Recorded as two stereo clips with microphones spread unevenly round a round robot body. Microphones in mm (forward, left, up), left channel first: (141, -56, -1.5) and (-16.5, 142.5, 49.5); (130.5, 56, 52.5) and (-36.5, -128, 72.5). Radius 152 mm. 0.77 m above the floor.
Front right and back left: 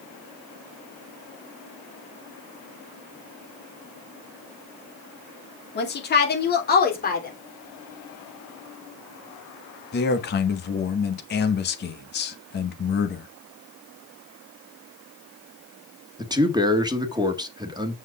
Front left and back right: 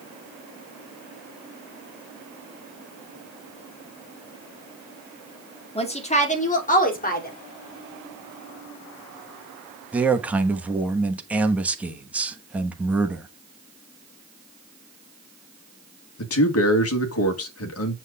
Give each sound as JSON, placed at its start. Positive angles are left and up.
{"t": 5.8, "sound": "a woman speaking", "azimuth_deg": -15, "distance_m": 2.0}
{"t": 9.9, "sound": "a man speaking", "azimuth_deg": -45, "distance_m": 1.3}
{"t": 16.2, "sound": "a man speaking", "azimuth_deg": 50, "distance_m": 1.7}